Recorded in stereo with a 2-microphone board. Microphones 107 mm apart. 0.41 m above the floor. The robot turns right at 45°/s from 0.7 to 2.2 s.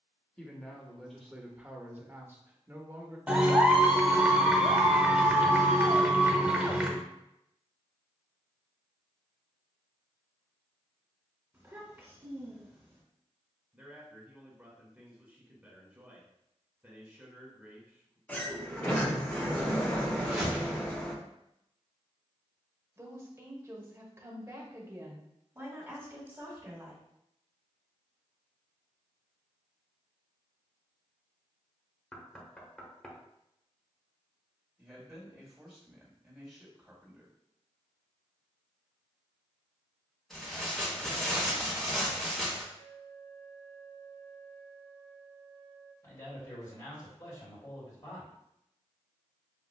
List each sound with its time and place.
0.4 s a man speaking: 10° left (ahead or behind), 0.8 m; by 3.2 s 20° right (ahead or behind), 0.8 m
3.3 s a clap: 10° right (ahead or behind), 0.8 m
11.5 s a child speaking: 10° right (ahead or behind), 1.8 m
13.7 s a man speaking: 15° right (ahead or behind), 1.2 m
18.3 s a sliding door: 15° left (ahead or behind), 0.9 m
20.1 s a whoosh: 10° right (ahead or behind), 1.2 m
23.0 s a woman speaking: 20° right (ahead or behind), 1.2 m
25.6 s a woman speaking: 20° right (ahead or behind), 1.3 m
32.1 s knocking: 10° left (ahead or behind), 0.8 m
34.8 s a man speaking: centre (ahead or behind), 1.9 m
40.3 s tearing paper: 5° left (ahead or behind), 1.7 m
42.7 s a flute: 25° left (ahead or behind), 0.8 m
46.0 s a man speaking: 35° left (ahead or behind), 2 m